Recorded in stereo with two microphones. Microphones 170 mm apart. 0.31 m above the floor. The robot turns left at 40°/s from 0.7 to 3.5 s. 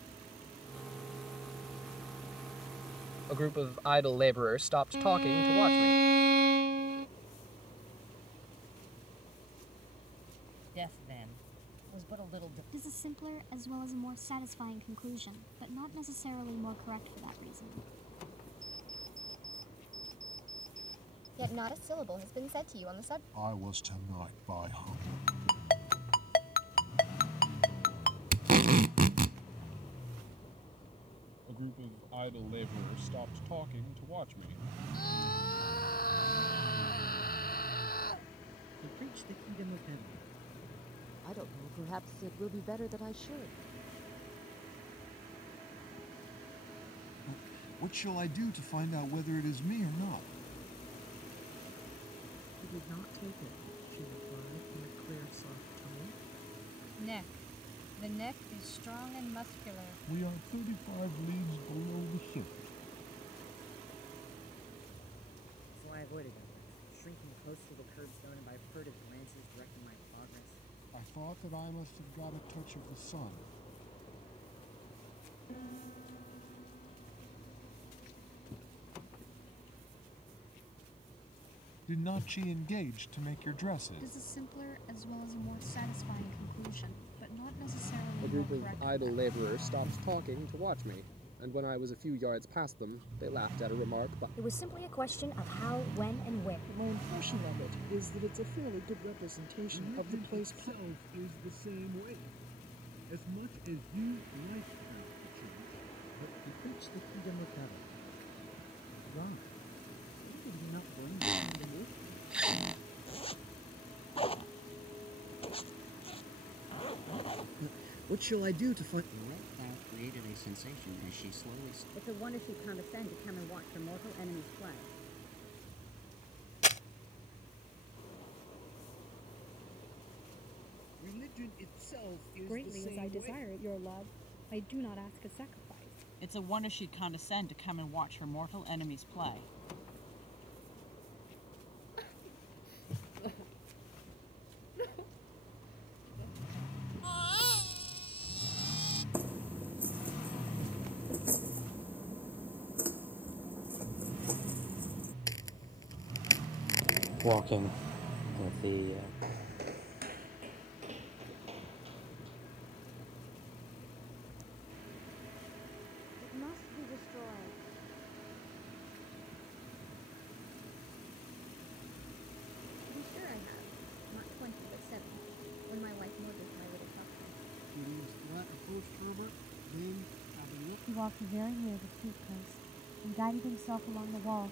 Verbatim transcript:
A group of idle laborers stopped talking to watch me. Death, then, was but a little different. This is a simpler as well as a more satisfying conclusion, but not necessarily more correct for that reason. Yet not a syllable has been said to you on the subject. I was tonight by home. A group of idle laborers stopped talking to watch me. To preach the kingdom of heaven. I don't know, perhaps it will be better that I should. What shall I do to find out whether it is me or not? He did not take it, she replied in a clear, soft tone. Neck. The neck is strong and muscular. We are thirty-five leagues below the surface. So I avoided them, shrinking close to the curbstone and by furtive glances directing my progress. I thought that I must have got a touch of the sun. Did not she engage to make your dresses? It is a simpler as well as a more satisfying conclusion, but not necessarily a group of idle laborers stopped talking to watch me, and when I was a few yards past them, they laughed at a remark. But it was simply a question of how, when, and where. My impression of it is that it's a fairly good representation of the place itself is the same way. As much as you like to change, but to preach the kingdom of heaven. Right. Did he not bring the kingdom with him? What shall I do to find... That created a sensation as she slowly... It's a wonder she condescended to come and watch her mortal enemy's play. Religion itself is greatly the same as I desire way. Your love, I do not ask a sacrifice. It's a wonder she'd condescend to come and watch her mortal enemy's play. Walking with the uh, it must be destroyed. To be sure I have. Not twenty, but seven. When my wife mortgaged my little puppy. She leaves flat approach Herbert, then having looked. He walked very near the seat post and guided himself along the wall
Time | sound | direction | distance
3.3 | a man speaking | centre (ahead or behind) | ?
4.9 | a violin | 70° right (ahead or behind) | ?
10.8 | a woman speaking | 50° right (ahead or behind) | ?
12.7 | a woman speaking | 35° right (ahead or behind) | ?
18.6 | an alarm clock | 45° right (ahead or behind) | ?
21.4 | a woman speaking | 25° right (ahead or behind) | ?
23.3 | a man speaking | 35° right (ahead or behind) | ?
25.3 | a ringtone | 65° left (ahead or behind) | ?
28.3 | tape being pulled | 55° right (ahead or behind) | ?
31.5 | a man speaking | 50° right (ahead or behind) | ?
34.9 | a scream | 60° left (ahead or behind) | ?
38.8 | a man speaking | 50° right (ahead or behind) | ?
41.2 | a woman speaking | 5° left (ahead or behind) | ?
47.3 | a man speaking | 60° left (ahead or behind) | ?
52.6 | a woman speaking | 15° left (ahead or behind) | ?
57.0 | a woman speaking | centre (ahead or behind) | ?
60.1 | a man speaking | 55° left (ahead or behind) | ?
65.8 | a man speaking | 80° left | ?
70.9 | a man speaking | 50° left (ahead or behind) | ?
75.5 | a piano | 50° left (ahead or behind) | ?
81.9 | a man speaking | 50° left (ahead or behind) | ?
84.0 | a woman speaking | 60° left (ahead or behind) | ?
88.2 | a man speaking | 65° right (ahead or behind) | ?
94.4 | a woman speaking | 15° left (ahead or behind) | ?
96.7 | a woman speaking | 60° right (ahead or behind) | ?
99.7 | a man speaking | 65° right (ahead or behind) | ?
106.5 | a man speaking | 75° left (ahead or behind) | ?
111.2 | a squeak | 5° right (ahead or behind) | ?
113.1 | a zipper | 35° left (ahead or behind) | ?
117.6 | a man speaking | 60° right (ahead or behind) | ?
119.1 | a man speaking | 60° right (ahead or behind) | ?
122.0 | a woman speaking | 15° left (ahead or behind) | ?
126.6 | crumpling | 45° left (ahead or behind) | ?
131.0 | a man speaking | 60° left (ahead or behind) | ?
132.5 | a woman speaking | 10° left (ahead or behind) | ?
136.2 | a woman speaking | 40° left (ahead or behind) | ?
142.0 | crying | 65° left (ahead or behind) | ?
147.0 | a baby crying | 35° left (ahead or behind) | ?
149.1 | keys jangling | 10° right (ahead or behind) | ?
155.3 | a crack | 20° left (ahead or behind) | ?
156.8 | footsteps | 35° right (ahead or behind) | ?
159.2 | footsteps | 65° right (ahead or behind) | ?
166.2 | a woman speaking | 5° right (ahead or behind) | ?
172.9 | a woman speaking | 75° right (ahead or behind) | ?
177.7 | a man speaking | 70° right (ahead or behind) | ?
180.9 | a woman speaking | 15° right (ahead or behind) | ?